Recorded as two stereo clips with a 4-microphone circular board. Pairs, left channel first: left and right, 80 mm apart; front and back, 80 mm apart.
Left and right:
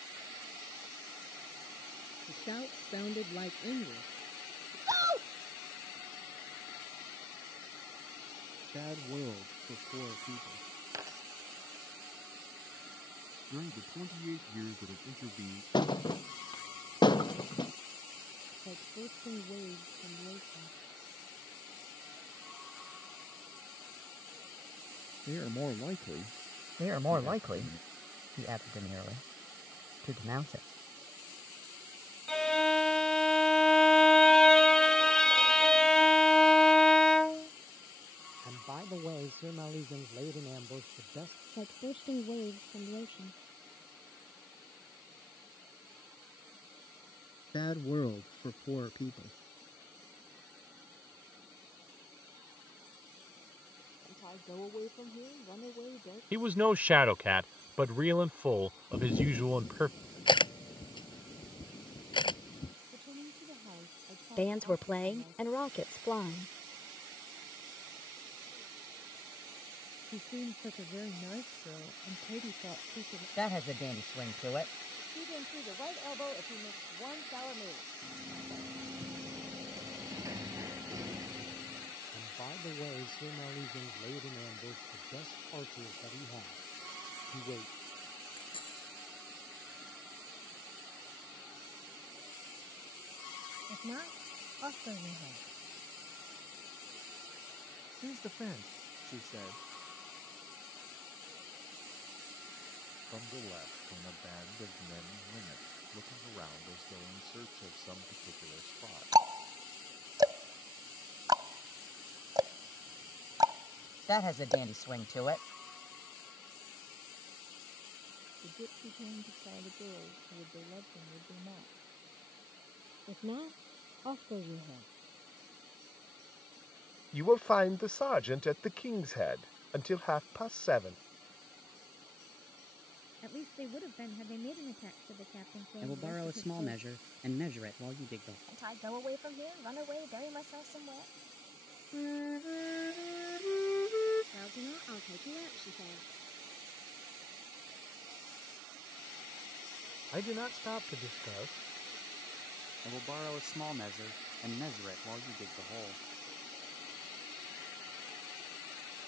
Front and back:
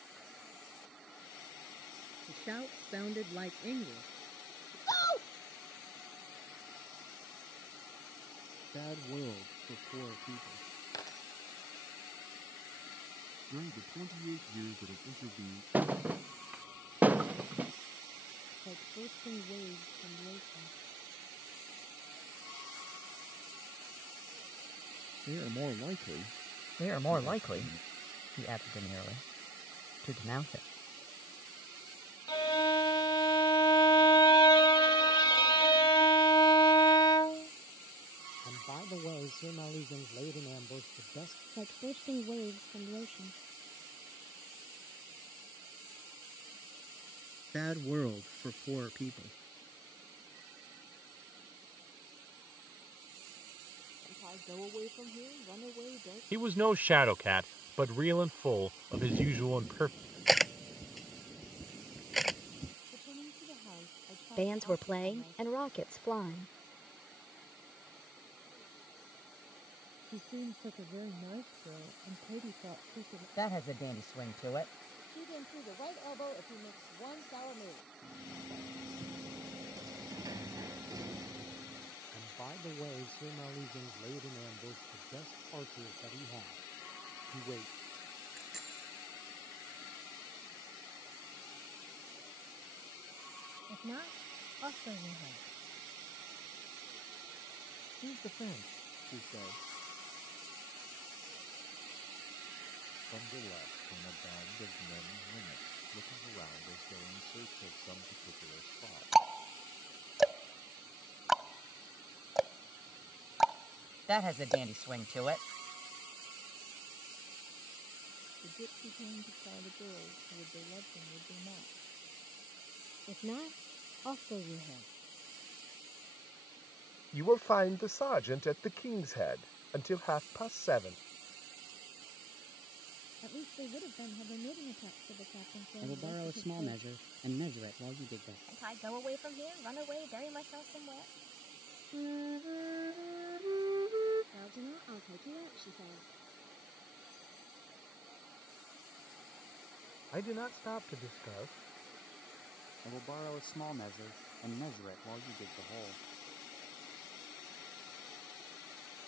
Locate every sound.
2.3 s a woman speaking: 105° left
4.9 s a shout: 45° right
8.7 s a man speaking: 40° right
10.9 s a dropped coin: 40° right
13.5 s a man speaking: 145° right
15.7 s a thud: 110° left
18.6 s a woman speaking: 60° left
25.3 s a man speaking: 145° left
26.8 s a man speaking: 65° right
32.3 s a violin: 10° left
38.4 s a man speaking: 25° right
41.6 s a woman speaking: 95° left
47.5 s a man speaking: 95° left
54.0 s a woman speaking: 120° left
56.3 s a man speaking: 140° right
58.9 s a camera shutter: 90° left
62.9 s a woman speaking: 90° right
64.4 s a woman speaking: 55° left
70.0 s a woman speaking: 165° left
73.4 s a woman speaking: 15° left
75.1 s a woman speaking: 5° left
78.0 s a sliding door: 135° right
82.1 s a man speaking: 75° left
88.3 s a bicycle bell: 95° left
93.7 s a woman speaking: 140° right
98.0 s a man speaking: straight ahead
103.1 s a man speaking: 5° right
109.1 s ticking: 95° right
114.1 s a woman speaking: 105° left
118.4 s a woman speaking: 45° right
123.1 s a woman speaking: 90° right
127.1 s a man speaking: 20° left
133.2 s a woman speaking: 20° left
135.8 s a man speaking: 170° right
138.5 s a woman speaking: 115° right
141.9 s a flute: 160° left
144.3 s a woman speaking: 175° left
150.1 s a man speaking: 5° left
152.8 s a man speaking: 10° right